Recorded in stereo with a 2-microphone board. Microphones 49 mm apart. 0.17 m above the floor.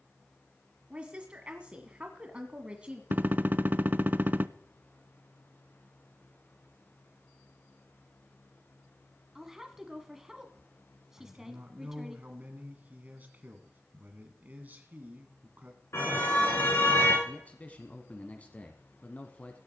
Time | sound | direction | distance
0.9 | a woman speaking | 25° right (ahead or behind) | 1.4 m
3.1 | a gunshot | 40° right (ahead or behind) | 0.5 m
9.3 | a woman speaking | 10° right (ahead or behind) | 1.1 m
11.2 | a man speaking | 35° right (ahead or behind) | 1.9 m
15.9 | a car horn | 65° left (ahead or behind) | 9 m
17.2 | a man speaking | 30° left (ahead or behind) | 1.3 m